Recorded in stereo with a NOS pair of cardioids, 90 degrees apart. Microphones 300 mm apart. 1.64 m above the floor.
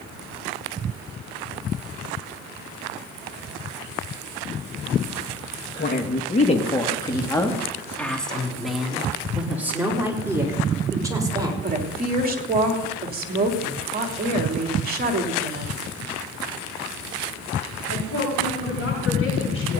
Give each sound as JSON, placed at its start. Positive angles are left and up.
{"t": 5.8, "sound": "a woman speaking", "azimuth_deg": 35, "distance_m": 1.9}
{"t": 11.6, "sound": "a woman speaking", "azimuth_deg": -30, "distance_m": 3.5}
{"t": 17.9, "sound": "a woman speaking", "azimuth_deg": 45, "distance_m": 8.5}